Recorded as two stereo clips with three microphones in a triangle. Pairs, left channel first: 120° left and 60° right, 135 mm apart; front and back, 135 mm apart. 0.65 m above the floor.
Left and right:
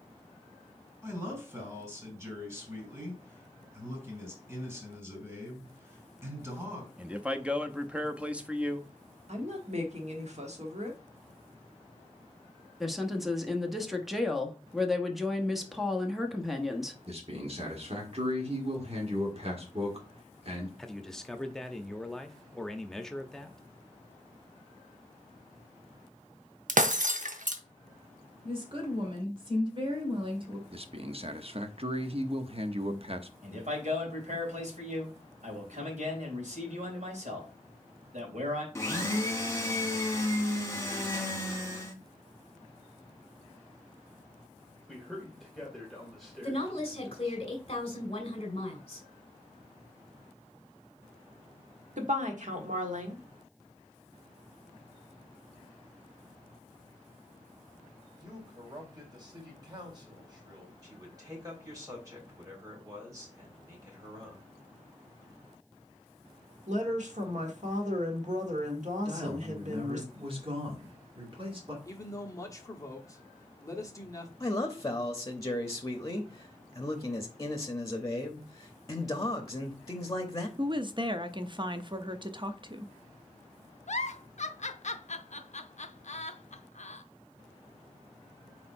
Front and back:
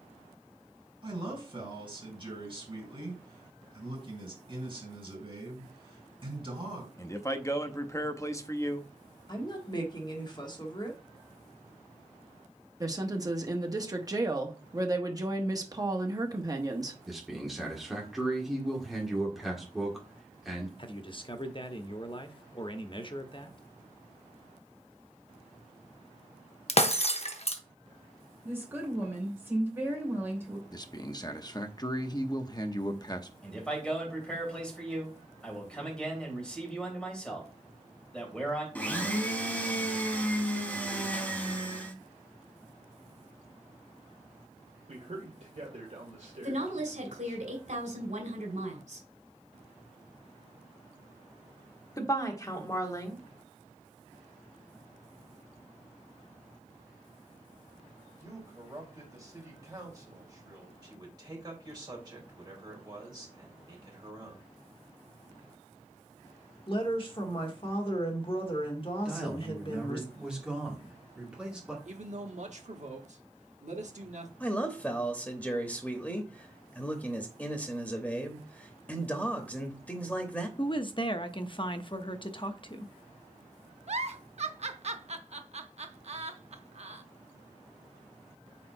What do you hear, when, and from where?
1.0 s a man speaking: 130° right, 4 m
7.0 s a man speaking: 5° left, 0.6 m
9.3 s a woman speaking: 50° right, 1.4 m
12.8 s a woman speaking: 150° right, 1.0 m
17.1 s a man speaking: 90° right, 1.6 m
20.8 s a man speaking: 35° left, 0.8 m
26.7 s breaking glass: 40° right, 0.7 m
28.4 s a woman speaking: 105° right, 3 m
30.7 s a man speaking: 50° right, 0.7 m
33.4 s a man speaking: 85° right, 3 m
38.8 s a blender: 70° left, 1.3 m
44.9 s a man speaking: 150° right, 1.9 m
46.4 s a woman speaking: 160° left, 2 m
52.0 s a woman speaking: 65° right, 1.4 m
58.2 s a man speaking: 115° right, 3.5 m
60.8 s a man speaking: 120° right, 3.5 m
66.7 s a woman speaking: 45° right, 1.6 m
69.0 s a man speaking: 100° right, 2 m
71.8 s a man speaking: straight behind, 1.3 m
74.4 s a man speaking: 70° left, 0.9 m
80.6 s a woman speaking: 25° right, 0.6 m
83.9 s a giggle: 145° left, 0.6 m